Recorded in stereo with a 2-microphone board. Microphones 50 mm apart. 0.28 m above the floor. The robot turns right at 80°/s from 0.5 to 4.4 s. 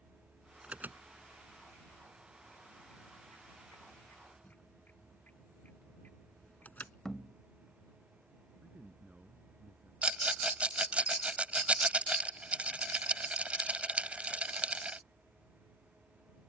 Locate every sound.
0.6 s an alarm: 20° right (ahead or behind); by 7.0 s 35° left (ahead or behind)
7.0 s knocking: 5° left (ahead or behind)
8.6 s a man speaking: 25° right (ahead or behind)
10.0 s a rattle: 25° right (ahead or behind)